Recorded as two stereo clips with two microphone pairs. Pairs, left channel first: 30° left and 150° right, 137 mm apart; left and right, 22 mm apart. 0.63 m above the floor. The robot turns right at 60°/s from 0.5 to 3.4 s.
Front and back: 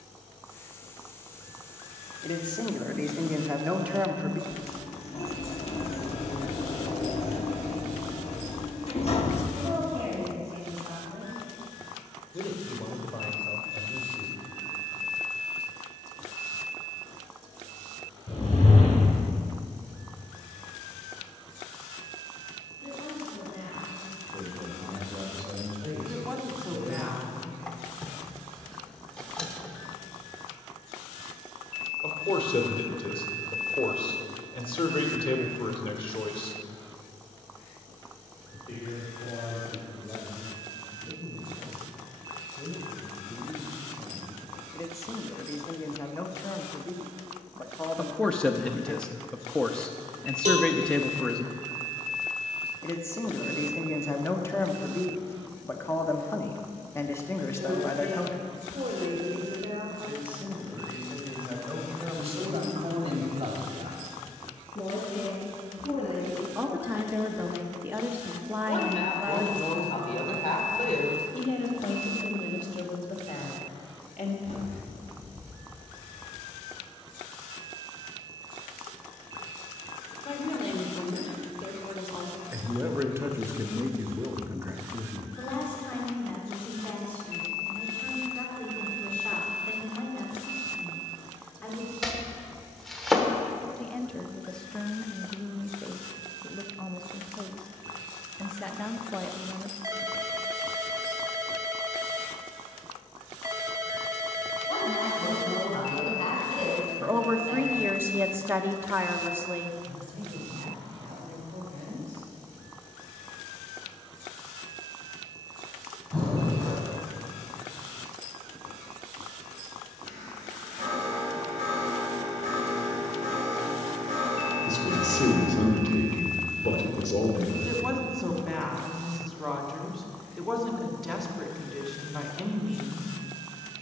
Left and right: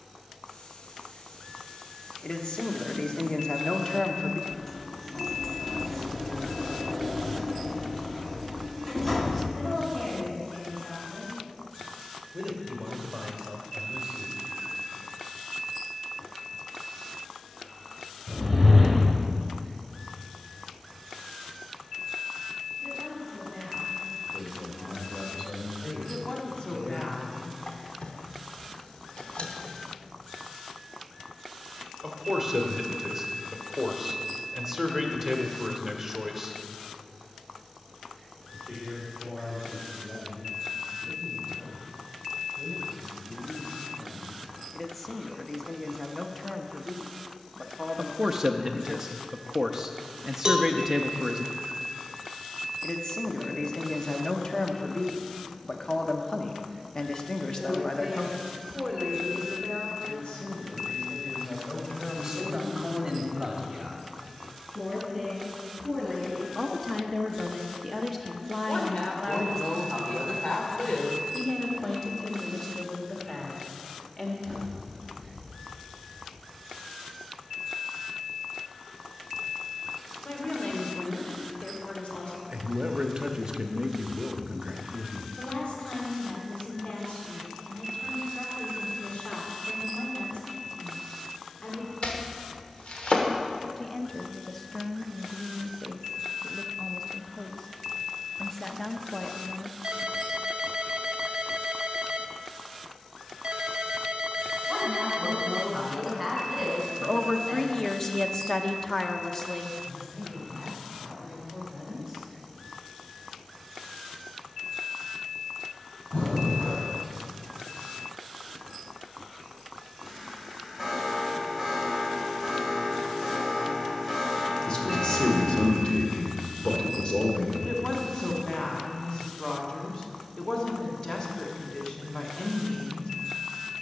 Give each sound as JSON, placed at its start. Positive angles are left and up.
{"t": 2.2, "sound": "a man speaking", "azimuth_deg": 60, "distance_m": 1.1}
{"t": 4.5, "sound": "a sliding door", "azimuth_deg": 15, "distance_m": 0.9}
{"t": 9.5, "sound": "a woman speaking", "azimuth_deg": 140, "distance_m": 3.5}
{"t": 12.3, "sound": "a man speaking", "azimuth_deg": -15, "distance_m": 1.4}
{"t": 18.3, "sound": "a whoosh", "azimuth_deg": -5, "distance_m": 2.0}
{"t": 22.8, "sound": "a woman speaking", "azimuth_deg": 10, "distance_m": 4.5}
{"t": 24.3, "sound": "a man speaking", "azimuth_deg": 150, "distance_m": 2.5}
{"t": 26.0, "sound": "a woman speaking", "azimuth_deg": 125, "distance_m": 1.4}
{"t": 27.6, "sound": "a squeak", "azimuth_deg": 110, "distance_m": 1.0}
{"t": 32.0, "sound": "a man speaking", "azimuth_deg": -15, "distance_m": 1.4}
{"t": 38.5, "sound": "a man speaking", "azimuth_deg": 25, "distance_m": 2.5}
{"t": 39.9, "sound": "a man speaking", "azimuth_deg": 100, "distance_m": 2.0}
{"t": 44.7, "sound": "a man speaking", "azimuth_deg": 20, "distance_m": 0.7}
{"t": 48.0, "sound": "a man speaking", "azimuth_deg": -35, "distance_m": 0.5}
{"t": 50.5, "sound": "a cowbell", "azimuth_deg": -155, "distance_m": 1.1}
{"t": 52.8, "sound": "a man speaking", "azimuth_deg": 80, "distance_m": 0.9}
{"t": 57.6, "sound": "a woman speaking", "azimuth_deg": 175, "distance_m": 2.5}
{"t": 60.0, "sound": "a man speaking", "azimuth_deg": 130, "distance_m": 2.5}
{"t": 62.1, "sound": "a man speaking", "azimuth_deg": -150, "distance_m": 1.7}
{"t": 64.8, "sound": "a woman speaking", "azimuth_deg": 0, "distance_m": 4.5}
{"t": 66.5, "sound": "a woman speaking", "azimuth_deg": 145, "distance_m": 0.9}
{"t": 68.7, "sound": "a woman speaking", "azimuth_deg": 50, "distance_m": 2.0}
{"t": 71.3, "sound": "a woman speaking", "azimuth_deg": 20, "distance_m": 1.9}
{"t": 74.4, "sound": "a bird", "azimuth_deg": 50, "distance_m": 4.0}
{"t": 80.2, "sound": "a woman speaking", "azimuth_deg": 65, "distance_m": 2.0}
{"t": 82.5, "sound": "a man speaking", "azimuth_deg": -90, "distance_m": 0.9}
{"t": 85.4, "sound": "a woman speaking", "azimuth_deg": 100, "distance_m": 1.9}
{"t": 92.0, "sound": "chopping", "azimuth_deg": 115, "distance_m": 1.2}
{"t": 93.8, "sound": "a woman speaking", "azimuth_deg": 90, "distance_m": 0.6}
{"t": 99.8, "sound": "a ringtone", "azimuth_deg": -85, "distance_m": 0.6}
{"t": 104.7, "sound": "a woman speaking", "azimuth_deg": -5, "distance_m": 3.0}
{"t": 107.0, "sound": "a woman speaking", "azimuth_deg": 140, "distance_m": 0.7}
{"t": 109.8, "sound": "a woman speaking", "azimuth_deg": -170, "distance_m": 2.5}
{"t": 116.1, "sound": "breathing", "azimuth_deg": 110, "distance_m": 3.0}
{"t": 120.0, "sound": "a chime", "azimuth_deg": 180, "distance_m": 4.5}
{"t": 124.7, "sound": "a man speaking", "azimuth_deg": 45, "distance_m": 1.7}
{"t": 127.6, "sound": "a woman speaking", "azimuth_deg": 115, "distance_m": 1.5}